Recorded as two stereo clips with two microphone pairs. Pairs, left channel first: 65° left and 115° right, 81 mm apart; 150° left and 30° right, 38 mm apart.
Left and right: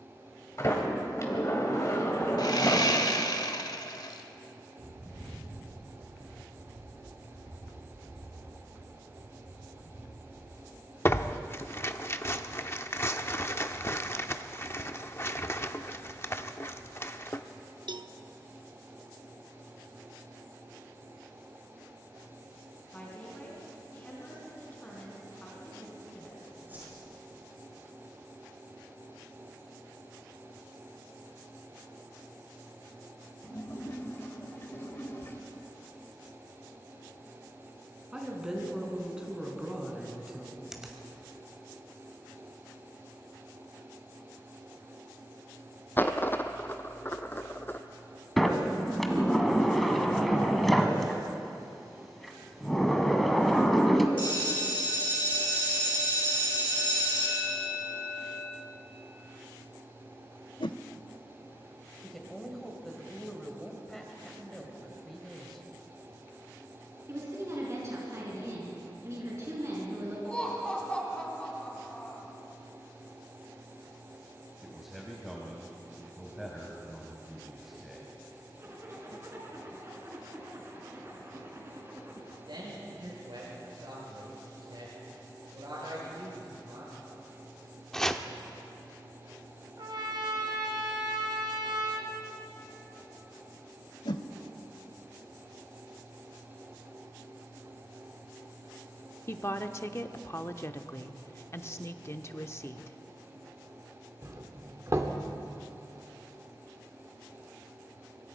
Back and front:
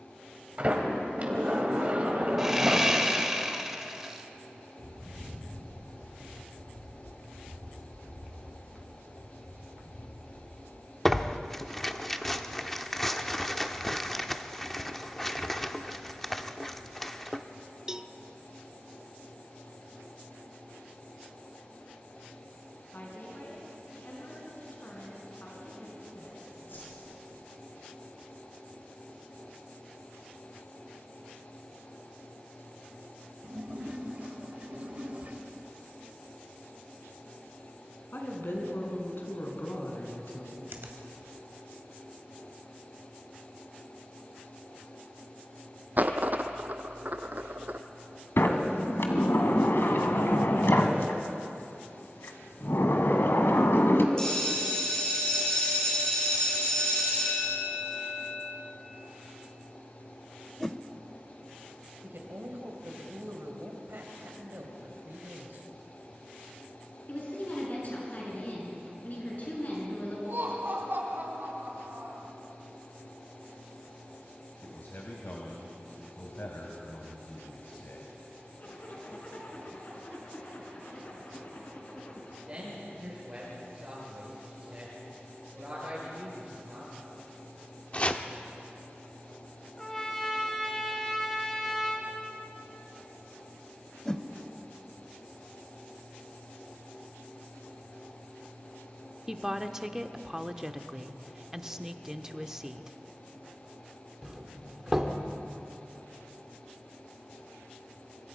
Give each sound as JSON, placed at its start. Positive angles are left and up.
{"t": 0.6, "sound": "a sliding door", "azimuth_deg": 20, "distance_m": 3.0}
{"t": 2.4, "sound": "sawing", "azimuth_deg": 45, "distance_m": 1.5}
{"t": 4.8, "sound": "footsteps", "azimuth_deg": -45, "distance_m": 8.0}
{"t": 11.1, "sound": "tearing paper", "azimuth_deg": 75, "distance_m": 0.7}
{"t": 17.9, "sound": "a cowbell", "azimuth_deg": -110, "distance_m": 0.6}
{"t": 22.9, "sound": "a woman speaking", "azimuth_deg": 135, "distance_m": 5.5}
{"t": 26.7, "sound": "a whoosh", "azimuth_deg": 175, "distance_m": 8.0}
{"t": 33.4, "sound": "a splash", "azimuth_deg": 10, "distance_m": 2.5}
{"t": 38.1, "sound": "a woman speaking", "azimuth_deg": 165, "distance_m": 4.5}
{"t": 40.7, "sound": "a finger snap", "azimuth_deg": -30, "distance_m": 2.0}
{"t": 46.0, "sound": "a dropped coin", "azimuth_deg": 5, "distance_m": 1.1}
{"t": 48.4, "sound": "a sliding door", "azimuth_deg": 150, "distance_m": 1.9}
{"t": 54.2, "sound": "a bell", "azimuth_deg": 80, "distance_m": 8.5}
{"t": 60.6, "sound": "a whoosh", "azimuth_deg": 70, "distance_m": 0.7}
{"t": 62.0, "sound": "a woman speaking", "azimuth_deg": -20, "distance_m": 3.0}
{"t": 67.1, "sound": "a woman speaking", "azimuth_deg": -170, "distance_m": 6.5}
{"t": 70.2, "sound": "laughter", "azimuth_deg": -10, "distance_m": 4.5}
{"t": 74.6, "sound": "a man speaking", "azimuth_deg": 155, "distance_m": 2.5}
{"t": 78.6, "sound": "a zipper", "azimuth_deg": -170, "distance_m": 4.0}
{"t": 82.5, "sound": "a man speaking", "azimuth_deg": -95, "distance_m": 9.0}
{"t": 87.9, "sound": "chopping", "azimuth_deg": 140, "distance_m": 0.9}
{"t": 89.8, "sound": "a trumpet", "azimuth_deg": -135, "distance_m": 3.0}
{"t": 94.0, "sound": "a whoosh", "azimuth_deg": 80, "distance_m": 1.0}
{"t": 99.3, "sound": "a woman speaking", "azimuth_deg": 40, "distance_m": 1.0}
{"t": 104.2, "sound": "a doorbell", "azimuth_deg": -105, "distance_m": 1.9}